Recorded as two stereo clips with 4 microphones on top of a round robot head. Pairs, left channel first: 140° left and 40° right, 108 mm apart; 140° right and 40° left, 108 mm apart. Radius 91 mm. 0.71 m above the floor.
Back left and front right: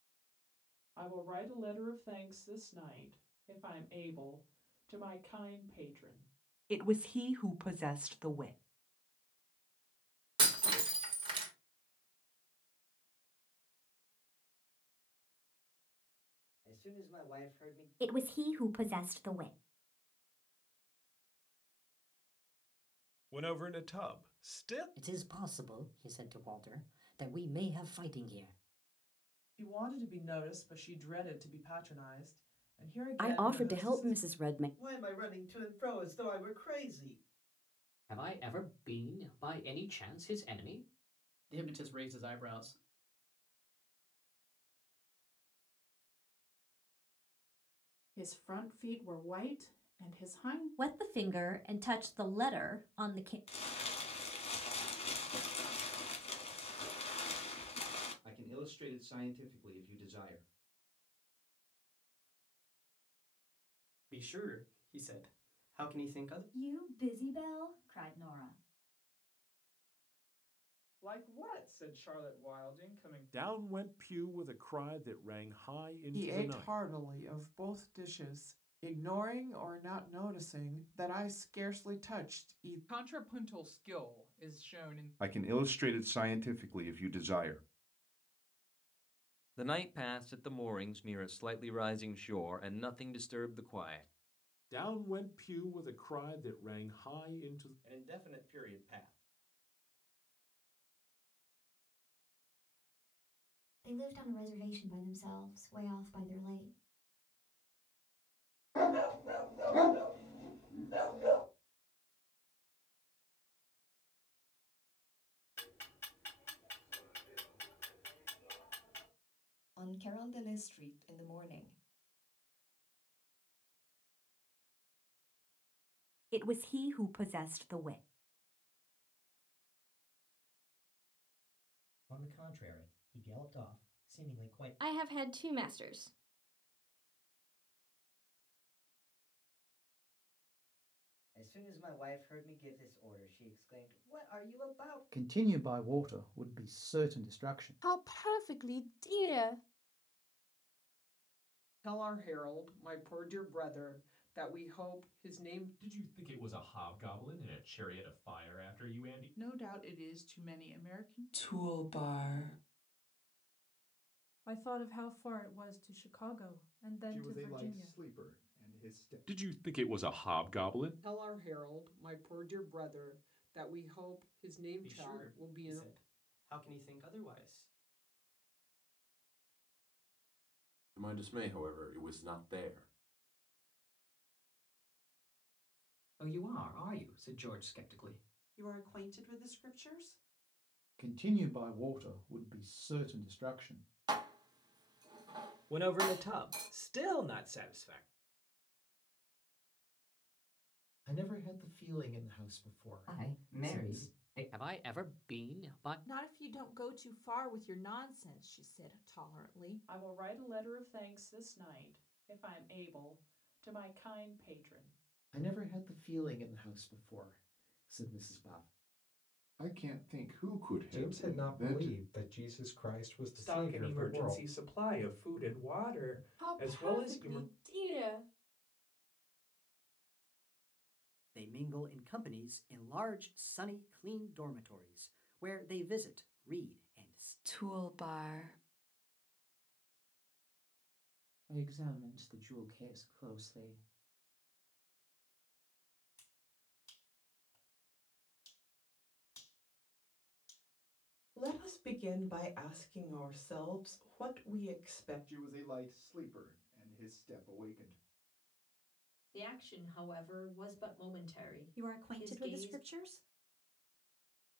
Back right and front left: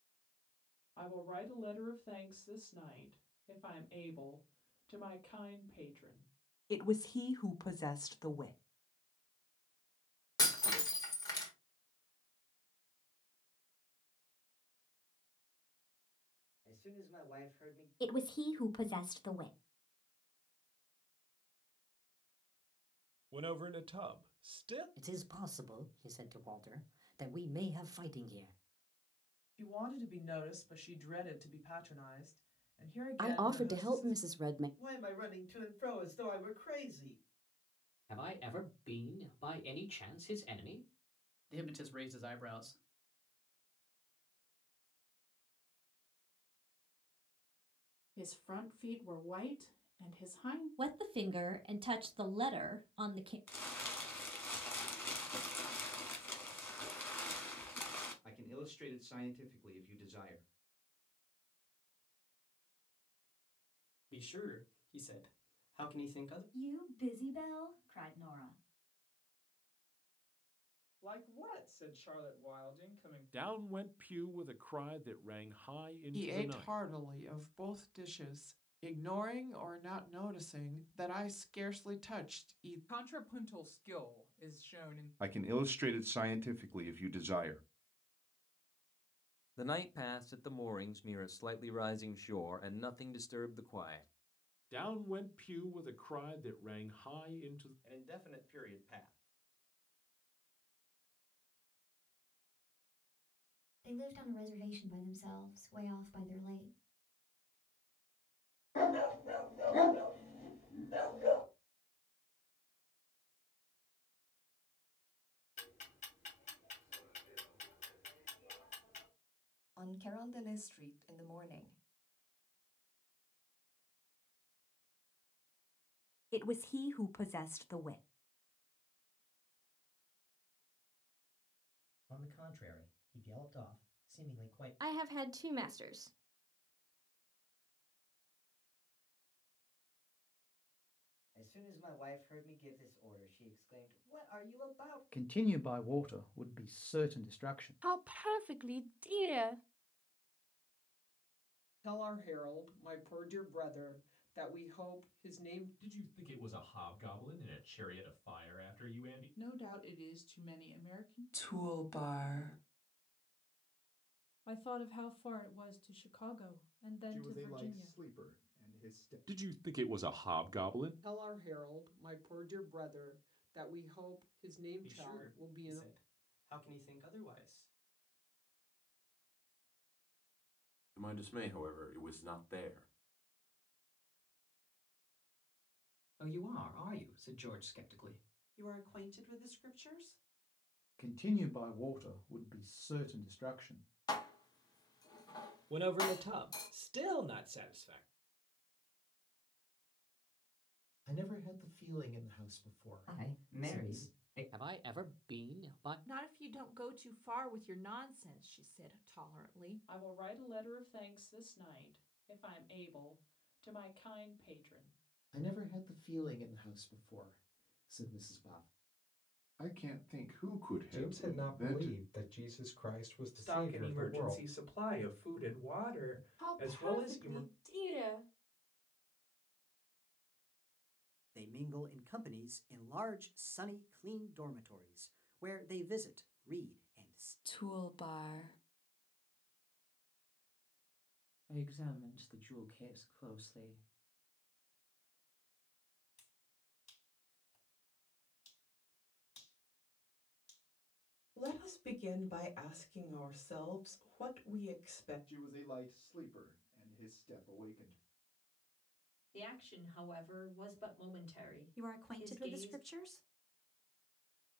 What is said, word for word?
I will write a letter of thanks this night, if I am able, to my kind patron. It was he who possessed the wit. As soon as my wife heard me... It was he who possessed the wit. Went over in a tub. Still... It is possible, he said to Walter, that we may have fighting here. She wanted to be noticed, but she dreaded to be patronized. And here again... I offered to help Missus Redmayne. Why am I running to and fro as though I were crazy? Have I ever been, by any chance, his enemy? The hypnotist raised his eyebrows. His front feet were white, and his hind... Wet the finger and touch the letter on the ca... I can illustrate it scientifically if you desire. Be sure, he said. How can you think of... You busy bell, cried Nora. Like what? Said Charlotte Wilding, coming... Down went Pew with a cry that rang high into the night. He ate heartily of both dishes, ignoring or not noticing that I scarcely touched either. Contrapuntal skill is shown in... I can illustrate it scientifically if you desire. The night passed at the moorings near a slightly rising shore, and nothing disturbed the quiet. Down went Pew with a cry that rang high into... An indefinite period passed. They lived on a reservation by themselves, way off by their lake. On Carondelet Street in the morning. It was he who possessed the wit. On the contrary, he galloped off, seemingly quite... I have had two masters. As soon as my wife heard me give this order, she exclaimed, "What are you about?" Continued by water would be certain destruction. How perfectly dear! Tell our herald, my poor dear brother, that we hope his name... Did you think it was a hobgoblin in a chariot of fire after you, Andy? No doubt it is to many American... Toolbar. I thought of how far it was to Chicago, and then she to Virginia. She was a light sleeper, and his step... Did you think it was a hobgoblin? Tell our herald, my poor dear brother, that we hope his name child sure, will be in... Said. How can you think otherwise? To my dismay, however, it was not there. Oh, you are, are you? Said George skeptically. You are acquainted with the scriptures? Continued by water would be certain destruction. Went over in the tub. Still not satisfactory. I never had the feeling in the house before. I married. Have I ever been, but... Not if you don't go too far with your nonsense, she said tolerantly. I will write a letter of thanks this night, if I am able, to my kind patron. I never had the feeling in the house before, said Missus Bob. I can't think who could have... James had not believed that Jesus Christ was the Savior of the world. Stock an emergency supply of food and water, How as well as... dear. They mingle in companies in large, sunny, clean dormitories, where they visit, read, and... Toolbar. I examined the jewel case closely. Let us begin by asking ourselves what we expect. She was a light sleeper, and his step awakened. The action, however, was but momentary. You are acquainted with the scriptures?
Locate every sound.
1.0 s a woman speaking: 100° right, 1.7 m
6.7 s a woman speaking: 115° right, 0.9 m
10.4 s breaking glass: 85° right, 1.7 m
16.6 s a man speaking: 155° right, 3.5 m
18.0 s a woman speaking: 110° right, 1.0 m
23.3 s a man speaking: 50° left, 0.7 m
25.0 s a man speaking: 5° right, 0.9 m
29.6 s a woman speaking: 160° right, 4 m
33.2 s a woman speaking: 20° left, 0.7 m
34.8 s a man speaking: 150° right, 3.5 m
38.1 s a man speaking: 160° right, 2.5 m
41.5 s a man speaking: 50° right, 1.6 m
48.2 s a woman speaking: 165° right, 1.4 m
50.8 s a woman speaking: 25° left, 1.0 m
53.5 s crumpling: 150° left, 1.7 m
58.2 s a man speaking: 45° right, 1.6 m
64.1 s a man speaking: 115° right, 2 m
66.5 s a woman speaking: 165° right, 3.5 m
71.0 s a woman speaking: 150° right, 2.0 m
73.3 s a man speaking: 15° right, 0.5 m
76.1 s a woman speaking: 45° right, 1.0 m
82.9 s a woman speaking: 105° right, 1.1 m
85.2 s a man speaking: straight ahead, 0.6 m
89.6 s a man speaking: 145° right, 0.6 m
94.7 s a man speaking: 155° left, 0.8 m
97.8 s a man speaking: 55° right, 1.6 m
103.8 s a woman speaking: 150° right, 4 m
108.8 s a dog barking: 160° right, 3.5 m
115.6 s ticking: 150° right, 2 m
119.8 s a woman speaking: 150° left, 1.4 m
126.3 s a woman speaking: 95° right, 0.6 m
132.1 s a man speaking: 160° left, 3.5 m
134.8 s a woman speaking: 10° right, 0.6 m
141.3 s a man speaking: 150° right, 3 m
145.1 s a man speaking: 70° right, 0.6 m
147.8 s a woman speaking: 110° left, 0.5 m
151.8 s a woman speaking: 140° right, 1.7 m
155.8 s a man speaking: 140° right, 3.5 m
159.4 s a woman speaking: 140° right, 1.1 m
161.3 s a woman speaking: 155° left, 1.5 m
164.5 s a woman speaking: 160° right, 0.8 m
167.1 s a man speaking: 170° right, 2.5 m
169.3 s a man speaking: 35° left, 0.5 m
171.0 s a woman speaking: 10° right, 1.1 m
174.8 s a man speaking: 140° right, 3 m
181.0 s a man speaking: 75° right, 1.7 m
186.2 s a woman speaking: 155° right, 3 m
188.6 s a woman speaking: 160° right, 2.5 m
191.0 s a man speaking: 80° right, 0.9 m
194.1 s dishes clattering: 90° right, 0.8 m
195.7 s a man speaking: 20° left, 0.7 m
201.1 s a man speaking: 145° right, 3 m
203.1 s a man speaking: 160° right, 4 m
204.5 s a man speaking: 45° left, 0.5 m
206.1 s a woman speaking: 105° left, 0.6 m
209.9 s a woman speaking: 100° right, 1.8 m
215.3 s a man speaking: 150° right, 1.1 m
219.6 s a man speaking: 65° right, 1.4 m
220.9 s a man speaking: straight behind, 3.5 m
223.3 s a woman speaking: 155° right, 3.5 m
226.4 s a woman speaking: 85° right, 2.5 m
231.3 s a man speaking: 10° left, 0.8 m
237.4 s a woman speaking: 120° right, 0.7 m
241.5 s a woman speaking: 75° right, 1.2 m
246.2 s a finger snap: 155° right, 4 m
251.4 s a woman speaking: 140° right, 2.5 m
255.3 s a man speaking: 115° right, 1.6 m
259.3 s a woman speaking: 160° right, 3 m
261.8 s a woman speaking: 55° right, 1.1 m